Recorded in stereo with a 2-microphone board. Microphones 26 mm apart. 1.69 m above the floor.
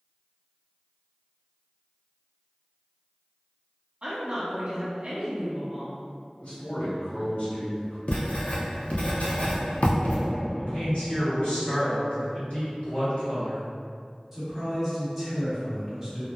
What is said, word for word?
This morning, crows gave the The panes here were scarlet, a deep blood color. Surprised and terrified, I stood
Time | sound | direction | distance
4.0 | a woman speaking | 50° right (ahead or behind) | 1.1 m
6.4 | a man speaking | 60° left (ahead or behind) | 1.1 m
8.1 | writing | 55° left (ahead or behind) | 0.6 m
10.6 | a man speaking | 55° left (ahead or behind) | 1.4 m
14.3 | a man speaking | 20° right (ahead or behind) | 1.2 m